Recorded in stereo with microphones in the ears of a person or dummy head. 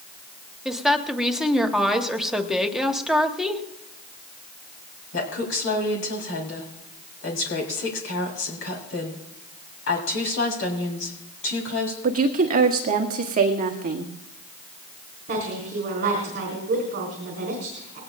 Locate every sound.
0.7 s a woman speaking: centre (ahead or behind), 1.2 m
5.1 s a woman speaking: 70° left (ahead or behind), 4 m
12.0 s a woman speaking: 40° right (ahead or behind), 1.3 m
15.3 s a woman speaking: 50° right (ahead or behind), 3.5 m